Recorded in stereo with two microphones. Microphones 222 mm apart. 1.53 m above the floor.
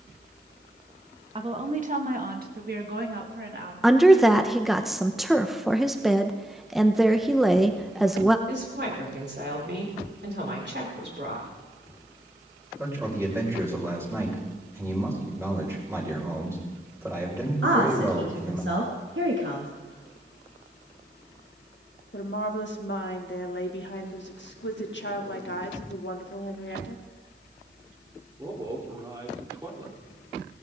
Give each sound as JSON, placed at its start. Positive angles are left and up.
{"t": 1.4, "sound": "a woman speaking", "side_deg": -25, "distance_m": 1.5}
{"t": 3.8, "sound": "a woman speaking", "side_deg": 0, "distance_m": 0.8}
{"t": 8.5, "sound": "a woman speaking", "side_deg": -55, "distance_m": 5.5}
{"t": 12.8, "sound": "a man speaking", "side_deg": -15, "distance_m": 5.0}
{"t": 17.6, "sound": "a woman speaking", "side_deg": -65, "distance_m": 2.0}
{"t": 22.1, "sound": "a woman speaking", "side_deg": 60, "distance_m": 2.0}
{"t": 28.4, "sound": "a man speaking", "side_deg": -15, "distance_m": 3.5}